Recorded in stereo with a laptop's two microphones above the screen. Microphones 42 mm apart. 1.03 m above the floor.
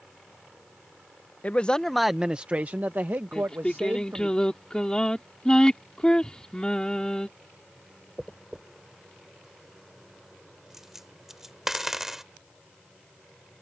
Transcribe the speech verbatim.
It was under my administration that the Hague Court It's was beginning saved to from... look a lot like Christmas.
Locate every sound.
1.4 s a man speaking: 35° left (ahead or behind); by 4.3 s 70° right (ahead or behind)
3.3 s singing: 15° left (ahead or behind)
8.2 s a dropped coin: 10° right (ahead or behind)